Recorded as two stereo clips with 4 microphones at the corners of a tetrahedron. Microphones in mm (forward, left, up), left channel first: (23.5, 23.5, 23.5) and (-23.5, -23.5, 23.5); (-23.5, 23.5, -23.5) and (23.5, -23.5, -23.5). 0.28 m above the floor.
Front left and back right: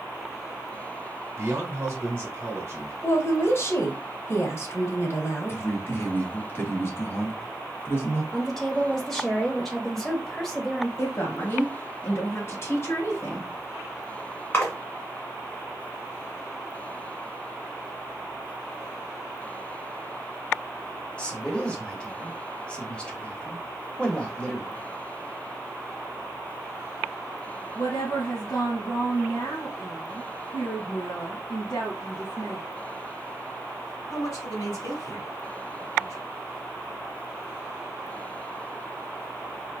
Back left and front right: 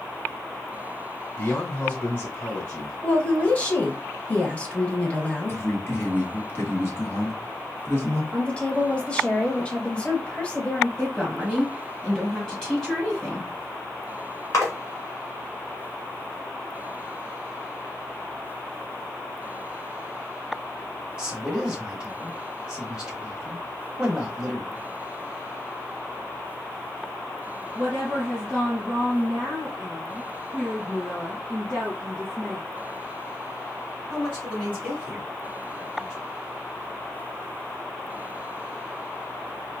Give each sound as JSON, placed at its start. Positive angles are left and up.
{"t": 1.4, "sound": "a man speaking", "azimuth_deg": -175, "distance_m": 1.6}
{"t": 3.0, "sound": "a woman speaking", "azimuth_deg": 70, "distance_m": 1.2}
{"t": 5.5, "sound": "a man speaking", "azimuth_deg": 90, "distance_m": 1.6}
{"t": 8.3, "sound": "a woman speaking", "azimuth_deg": 120, "distance_m": 1.0}
{"t": 11.0, "sound": "a woman speaking", "azimuth_deg": 55, "distance_m": 1.9}
{"t": 14.5, "sound": "a splash", "azimuth_deg": 95, "distance_m": 2.0}
{"t": 21.2, "sound": "a man speaking", "azimuth_deg": 5, "distance_m": 0.9}
{"t": 27.8, "sound": "a woman speaking", "azimuth_deg": 50, "distance_m": 2.0}
{"t": 34.1, "sound": "a man speaking", "azimuth_deg": 65, "distance_m": 3.0}